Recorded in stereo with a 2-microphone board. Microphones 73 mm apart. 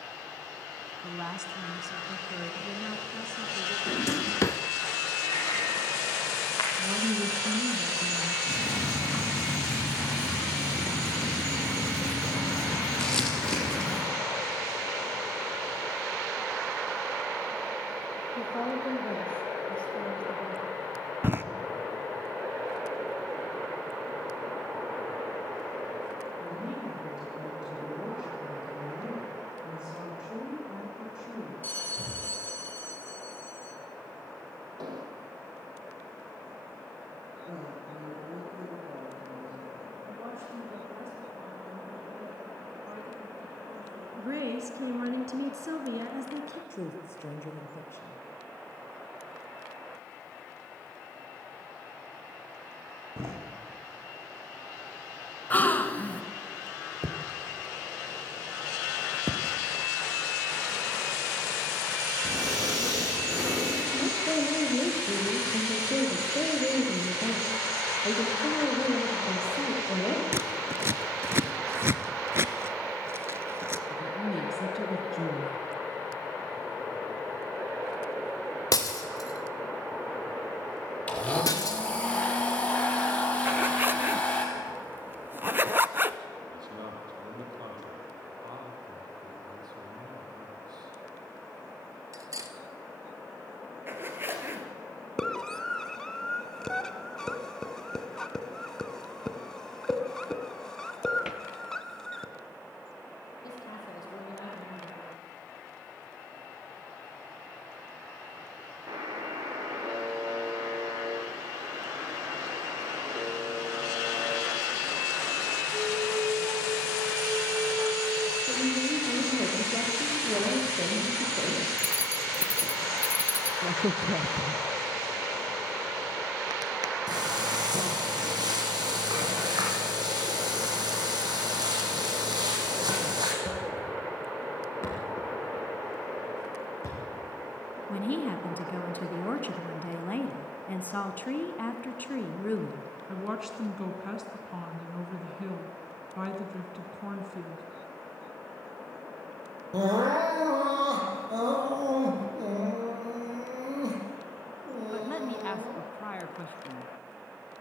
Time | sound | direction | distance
1.0 | a woman speaking | 15° right (ahead or behind) | 1.2 m
3.9 | a drawer | 45° left (ahead or behind) | 0.8 m
5.2 | a bicycle bell | 80° left | 4 m
6.8 | a woman speaking | 45° right (ahead or behind) | 2.5 m
8.5 | dripping | 10° left (ahead or behind) | 6 m
13.0 | crumpling | 10° left (ahead or behind) | 5 m
18.4 | a woman speaking | 15° left (ahead or behind) | 3.5 m
21.2 | a door slam | 30° right (ahead or behind) | 0.8 m
26.4 | a woman speaking | 10° right (ahead or behind) | 6.5 m
31.6 | a bell | 25° left (ahead or behind) | 2.5 m
34.8 | an explosion | 80° right | 3 m
37.5 | a woman speaking | 35° right (ahead or behind) | 8 m
40.1 | a woman speaking | 35° right (ahead or behind) | 7 m
44.2 | a woman speaking | 45° right (ahead or behind) | 2.0 m
46.7 | a woman speaking | 35° left (ahead or behind) | 3 m
53.2 | a door slam | 35° right (ahead or behind) | 5.5 m
55.5 | a gasp | 25° left (ahead or behind) | 1.6 m
57.0 | hammering | 65° right (ahead or behind) | 2.5 m
62.2 | breathing | 65° right (ahead or behind) | 7 m
63.9 | a woman speaking | 10° left (ahead or behind) | 4.5 m
70.3 | scissors | 35° right (ahead or behind) | 0.9 m
73.9 | a woman speaking | centre (ahead or behind) | 2.5 m
78.7 | breaking glass | 60° left (ahead or behind) | 3 m
81.1 | a blender | 20° left (ahead or behind) | 4.5 m
83.5 | a zipper | 30° right (ahead or behind) | 0.8 m
86.5 | a man speaking | 70° right (ahead or behind) | 5 m
92.1 | cutlery clinking | 55° right (ahead or behind) | 1.7 m
93.9 | a zipper | 30° right (ahead or behind) | 3 m
95.2 | a scream | 10° left (ahead or behind) | 1.6 m
101.2 | a cupboard door | 10° right (ahead or behind) | 1.5 m
103.4 | a woman speaking | 60° left (ahead or behind) | 6 m
108.9 | a buzzer | 75° right (ahead or behind) | 5.5 m
115.7 | a flute | 70° right (ahead or behind) | 4.5 m
118.5 | a woman speaking | 25° right (ahead or behind) | 6.5 m
121.8 | keys jangling | 25° right (ahead or behind) | 1.8 m
123.6 | a crack | 65° right (ahead or behind) | 1.1 m
127.1 | frying | 75° right (ahead or behind) | 4.5 m
133.4 | a thud | 40° left (ahead or behind) | 6.5 m
137.9 | a woman speaking | 25° left (ahead or behind) | 1.7 m
143.1 | a woman speaking | 5° right (ahead or behind) | 1.8 m
149.7 | crying | 70° right (ahead or behind) | 4.5 m
154.9 | a man speaking | 25° left (ahead or behind) | 1.1 m